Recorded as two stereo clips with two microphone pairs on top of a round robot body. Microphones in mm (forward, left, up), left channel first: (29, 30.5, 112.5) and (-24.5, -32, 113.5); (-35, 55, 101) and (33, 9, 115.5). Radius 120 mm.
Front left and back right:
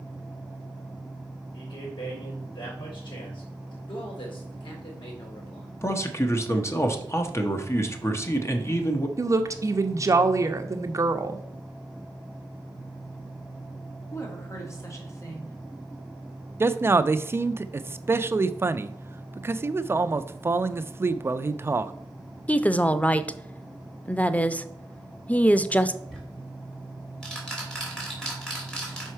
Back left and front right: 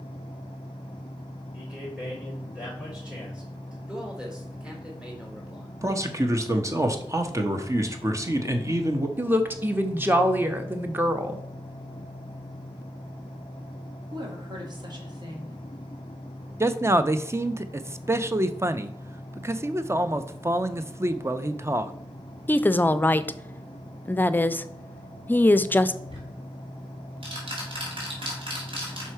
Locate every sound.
1.5 s a man speaking: 40° left, 3 m
3.9 s a man speaking: 50° left, 3 m
5.8 s a man speaking: 15° left, 1.1 m
9.2 s a woman speaking: 100° right, 0.9 m
14.1 s a woman speaking: straight ahead, 2.5 m
16.6 s a man speaking: 90° right, 0.6 m
22.5 s a woman speaking: 110° left, 0.6 m
26.1 s ticking: 35° right, 3 m